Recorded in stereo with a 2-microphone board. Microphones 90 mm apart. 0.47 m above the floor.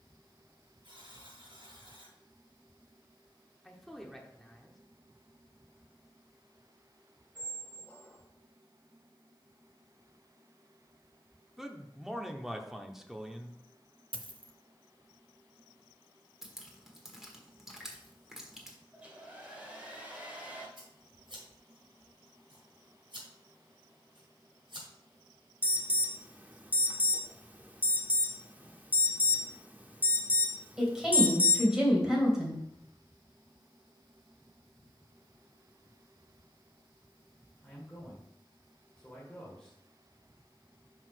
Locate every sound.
0.8 s a buzzer: 70° right (ahead or behind), 3.5 m
3.6 s a man speaking: centre (ahead or behind), 1.0 m
7.3 s a squeak: 25° left (ahead or behind), 1.1 m
11.6 s a man speaking: 5° right (ahead or behind), 0.7 m
14.1 s a dropped coin: 70° right (ahead or behind), 0.7 m
16.4 s dripping: 5° right (ahead or behind), 1.3 m
18.9 s a hair dryer: 15° right (ahead or behind), 2 m
20.8 s scissors: 70° right (ahead or behind), 3 m
25.6 s an alarm: 20° right (ahead or behind), 0.7 m
30.8 s a woman speaking: 5° right (ahead or behind), 3 m
37.6 s a man speaking: 5° left (ahead or behind), 1.7 m